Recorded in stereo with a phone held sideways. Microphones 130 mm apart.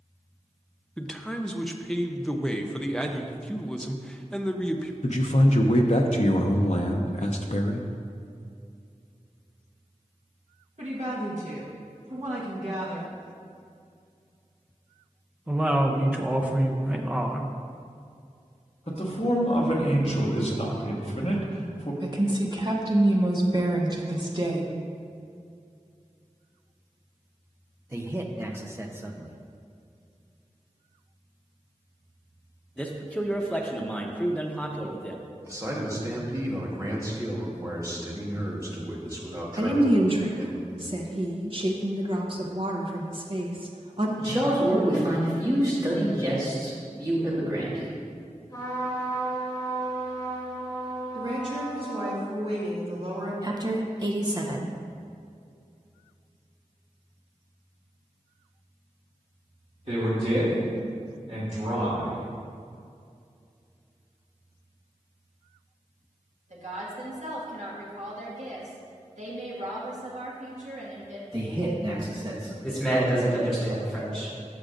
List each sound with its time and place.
1.0 s a man speaking: 5° left (ahead or behind), 0.5 m
5.0 s a man speaking: 60° left (ahead or behind), 0.5 m
10.8 s a woman speaking: 60° right (ahead or behind), 1.3 m
15.5 s a woman speaking: 10° right (ahead or behind), 0.6 m
18.9 s a man speaking: 55° left (ahead or behind), 1.1 m
22.0 s a woman speaking: 35° right (ahead or behind), 0.8 m
27.9 s a man speaking: 20° right (ahead or behind), 0.6 m
32.8 s a man speaking: 10° left (ahead or behind), 0.7 m
35.5 s a man speaking: 25° right (ahead or behind), 1.2 m
39.6 s a woman speaking: 45° right (ahead or behind), 0.8 m
44.2 s a man speaking: 30° right (ahead or behind), 1.7 m
48.5 s a trumpet: 25° left (ahead or behind), 1.8 m
51.1 s a woman speaking: 45° right (ahead or behind), 1.8 m
53.4 s a woman speaking: 30° right (ahead or behind), 0.6 m
59.9 s a man speaking: 55° right (ahead or behind), 2.5 m
66.5 s a woman speaking: 60° right (ahead or behind), 1.6 m
71.3 s a man speaking: 35° right (ahead or behind), 1.3 m
72.6 s a man speaking: 5° left (ahead or behind), 3 m